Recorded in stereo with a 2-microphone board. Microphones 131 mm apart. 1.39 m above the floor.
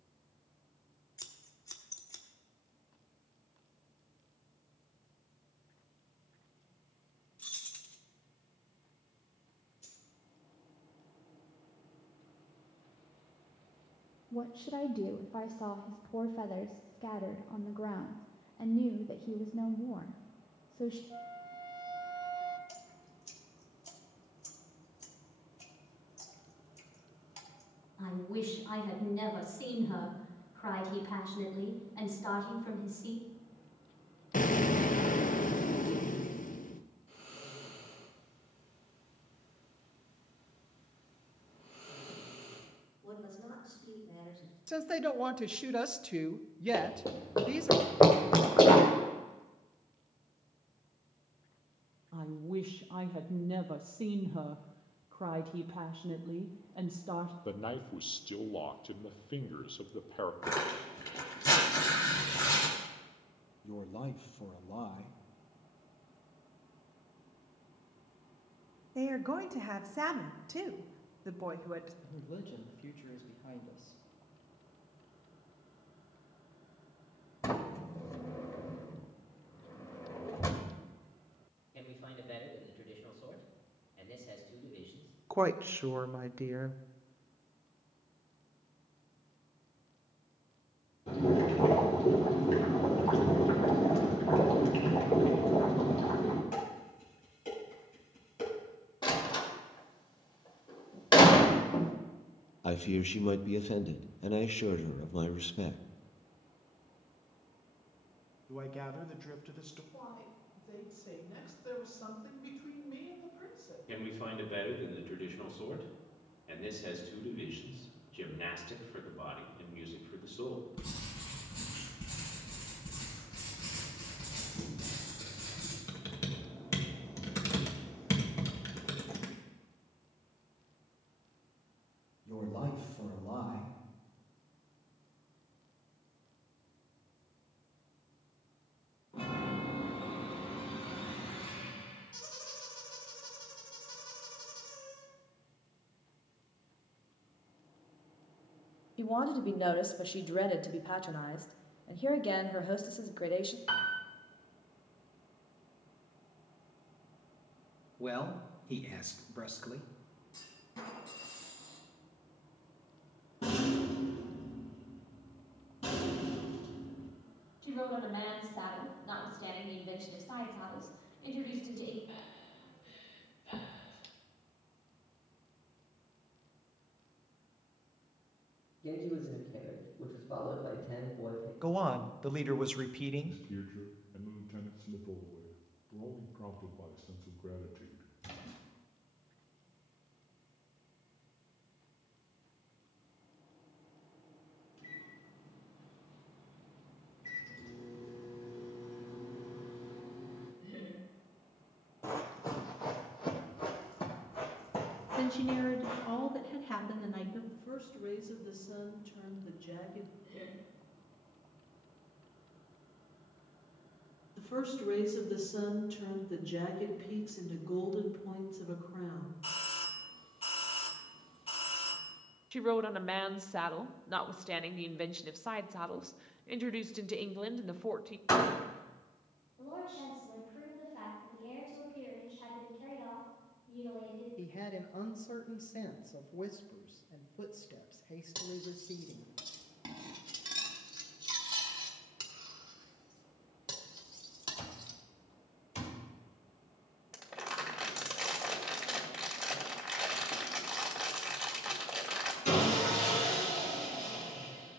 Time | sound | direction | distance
1.2 | scissors | 25° left (ahead or behind) | 1.1 m
7.4 | keys jangling | 10° left (ahead or behind) | 1.1 m
9.8 | a dropped coin | 55° left (ahead or behind) | 4.5 m
14.3 | a woman speaking | 35° left (ahead or behind) | 0.6 m
21.1 | a flute | 30° right (ahead or behind) | 0.8 m
22.7 | dripping | 60° left (ahead or behind) | 1.8 m
28.0 | a woman speaking | 30° left (ahead or behind) | 5 m
34.3 | an explosion | 80° left | 0.6 m
37.1 | snoring | 60° left (ahead or behind) | 6 m
43.0 | a woman speaking | 35° left (ahead or behind) | 4 m
44.7 | a woman speaking | 5° right (ahead or behind) | 0.6 m
46.7 | running footsteps | 20° left (ahead or behind) | 1.6 m
52.1 | a woman speaking | 40° right (ahead or behind) | 0.5 m
57.5 | a man speaking | 40° left (ahead or behind) | 0.6 m
60.4 | tearing paper | 30° left (ahead or behind) | 3 m
63.6 | a man speaking | 45° left (ahead or behind) | 0.7 m
69.0 | a woman speaking | 25° right (ahead or behind) | 0.8 m
72.0 | a man speaking | 70° left (ahead or behind) | 1.1 m
77.4 | a sliding door | 25° left (ahead or behind) | 1.3 m
81.7 | a man speaking | 80° left | 4 m
85.3 | a woman speaking | 20° right (ahead or behind) | 0.5 m
91.1 | boiling | 55° left (ahead or behind) | 4 m
96.5 | dishes clattering | 85° left | 6 m
99.0 | a door slam | 35° left (ahead or behind) | 1.9 m
102.6 | a man speaking | 55° left (ahead or behind) | 0.6 m
108.5 | a man speaking | 5° left (ahead or behind) | 0.9 m
109.9 | a woman speaking | 35° left (ahead or behind) | 5 m
113.9 | a man speaking | 65° left (ahead or behind) | 3.5 m
120.8 | writing | 40° left (ahead or behind) | 7 m
125.9 | typing on a keyboard | 25° left (ahead or behind) | 1.7 m
132.2 | a man speaking | 50° left (ahead or behind) | 4.5 m
139.1 | a chime | 45° left (ahead or behind) | 2 m
142.1 | a squeak | 35° left (ahead or behind) | 4.5 m
149.0 | a woman speaking | 40° left (ahead or behind) | 0.9 m
153.7 | a piano | 45° left (ahead or behind) | 2.5 m
158.0 | a man speaking | 10° left (ahead or behind) | 1.7 m
160.3 | a clunk | 30° left (ahead or behind) | 4 m
163.4 | a rattle | 50° left (ahead or behind) | 2.5 m
167.6 | a woman speaking | 30° left (ahead or behind) | 5.5 m
172.1 | breathing | 45° left (ahead or behind) | 1.5 m
178.8 | a man speaking | 30° left (ahead or behind) | 4 m
181.6 | a man speaking | 5° right (ahead or behind) | 0.8 m
183.2 | a man speaking | 30° left (ahead or behind) | 1.3 m
188.2 | a splash | 55° left (ahead or behind) | 4 m
194.8 | a microwave | 50° left (ahead or behind) | 3 m
200.6 | laughter | 40° left (ahead or behind) | 5 m
202.0 | running footsteps | 20° left (ahead or behind) | 1.8 m
205.2 | a woman speaking | 30° left (ahead or behind) | 2.5 m
207.5 | a woman speaking | 80° left | 2.5 m
210.2 | laughter | 45° left (ahead or behind) | 5.5 m
214.4 | a woman speaking | 55° left (ahead or behind) | 4 m
219.4 | a doorbell | 45° left (ahead or behind) | 0.7 m
222.5 | a woman speaking | 5° right (ahead or behind) | 0.8 m
228.3 | a door slam | 25° left (ahead or behind) | 2 m
229.6 | a woman speaking | 75° left (ahead or behind) | 6 m
234.4 | a woman speaking | 75° left (ahead or behind) | 1.3 m
238.3 | cutlery clinking | 30° right (ahead or behind) | 1.6 m
244.6 | an alarm clock | 60° left (ahead or behind) | 2.5 m
247.1 | crumpling | centre (ahead or behind) | 2.5 m
252.4 | sawing | 70° left (ahead or behind) | 5.5 m